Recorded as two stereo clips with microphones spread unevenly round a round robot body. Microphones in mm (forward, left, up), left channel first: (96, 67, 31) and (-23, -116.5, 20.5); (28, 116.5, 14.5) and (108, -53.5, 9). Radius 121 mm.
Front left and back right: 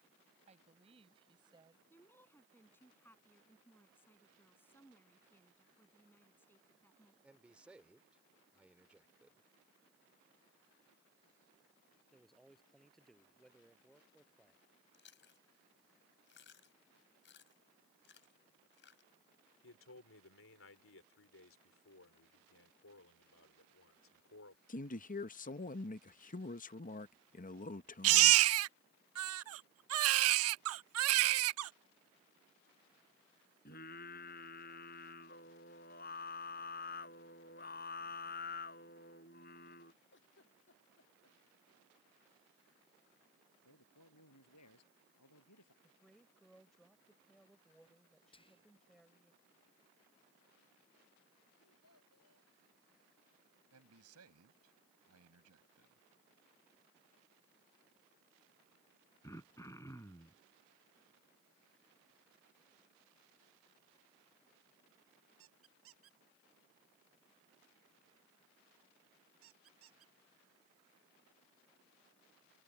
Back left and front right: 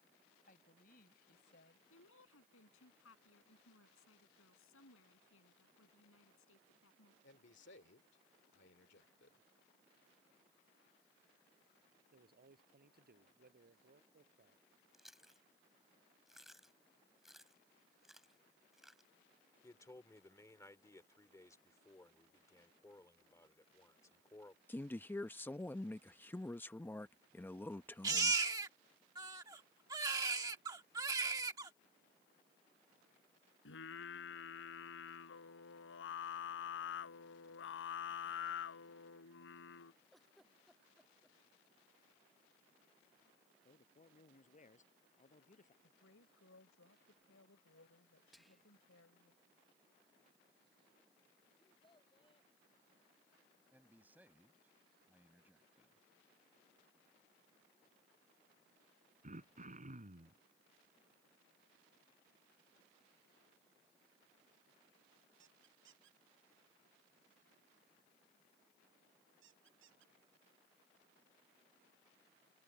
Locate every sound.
0.5 s a woman speaking: 175° left; by 1.8 s 160° left
1.9 s a woman speaking: 140° left
7.2 s a man speaking: 150° left
12.1 s a man speaking: 30° right
14.9 s chewing: 25° left
19.6 s a man speaking: 45° left
24.7 s a man speaking: 40° left
28.0 s a baby crying: 140° right
33.6 s singing: 110° left
40.1 s a giggle: 25° left
43.6 s a man speaking: 70° left
45.8 s a woman speaking: 145° left
48.3 s whispering: 20° left
51.6 s a child speaking: 55° left
53.7 s a man speaking: 150° right
59.2 s throat clearing: 20° right
65.4 s a squeak: 110° right